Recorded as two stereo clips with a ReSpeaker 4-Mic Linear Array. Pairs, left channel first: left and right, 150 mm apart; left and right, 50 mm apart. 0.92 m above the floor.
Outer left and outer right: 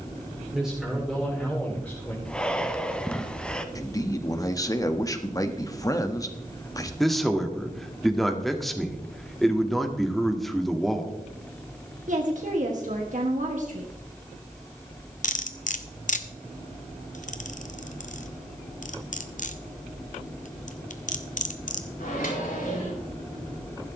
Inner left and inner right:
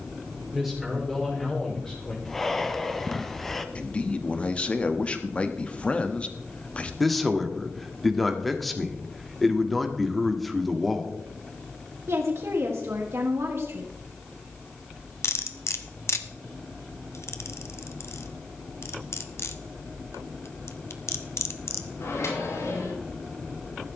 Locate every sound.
0.5 s a man speaking: 5° right (ahead or behind), 2.5 m; by 2.1 s 15° left (ahead or behind), 2.5 m
2.2 s breathing: 5° left (ahead or behind), 1.0 m
3.8 s a man speaking: 25° left (ahead or behind), 1.3 m
7.0 s a man speaking: centre (ahead or behind), 1.6 m
12.1 s a woman speaking: 60° right (ahead or behind), 1.7 m
15.2 s cutlery clinking: 65° left (ahead or behind), 1.0 m
22.0 s a microwave: 80° left, 5 m